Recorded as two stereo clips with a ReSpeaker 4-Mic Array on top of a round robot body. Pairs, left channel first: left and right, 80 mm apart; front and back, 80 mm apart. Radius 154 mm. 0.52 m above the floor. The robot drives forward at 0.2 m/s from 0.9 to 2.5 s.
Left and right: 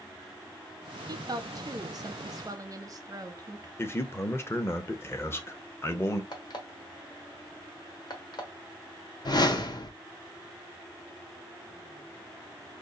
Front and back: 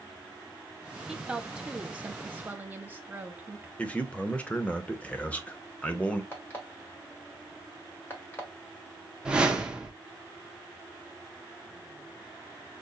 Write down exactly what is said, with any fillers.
He felt, too, something swelling in his throat. If you promised her not to ask, I won't.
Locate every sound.
1.1 s a woman speaking: 100° right, 1.0 m; by 3.7 s 120° right, 1.1 m
3.8 s a man speaking: 60° left, 0.9 m
6.3 s an alarm clock: 60° left, 1.4 m
9.2 s a whoosh: 105° left, 1.0 m